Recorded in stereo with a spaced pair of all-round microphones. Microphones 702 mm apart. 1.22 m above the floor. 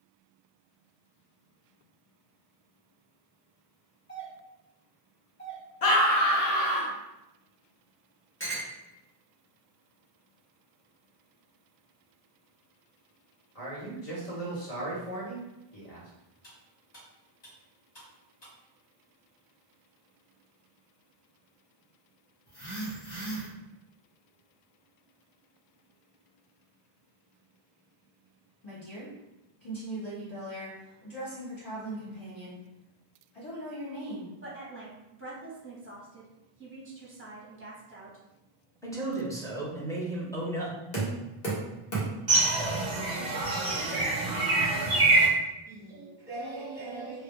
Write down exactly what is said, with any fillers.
Are you just a little sorry for me? He asked. My dear, continued Lady Belair, addressing her traveling companion, I don't know your name. But at length, breathless and exhausted, he reached her side and gasped out, I told him so and made him own up.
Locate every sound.
4.1 s a doorbell: 15° left (ahead or behind), 1.3 m
5.8 s a scream: 60° left (ahead or behind), 0.6 m
8.4 s a clink: 20° left (ahead or behind), 0.7 m
13.6 s a man speaking: 60° left (ahead or behind), 1.1 m
16.4 s cutlery clinking: 65° left (ahead or behind), 1.3 m
22.5 s a phone buzzing: 70° left (ahead or behind), 1.0 m
28.6 s a woman speaking: 50° left (ahead or behind), 1.2 m
34.4 s a woman speaking: 20° right (ahead or behind), 0.6 m
38.8 s a man speaking: 5° left (ahead or behind), 0.6 m
40.9 s knocking: 75° left (ahead or behind), 0.9 m
42.3 s a bird: 30° right (ahead or behind), 0.7 m
45.7 s singing: 5° right (ahead or behind), 0.9 m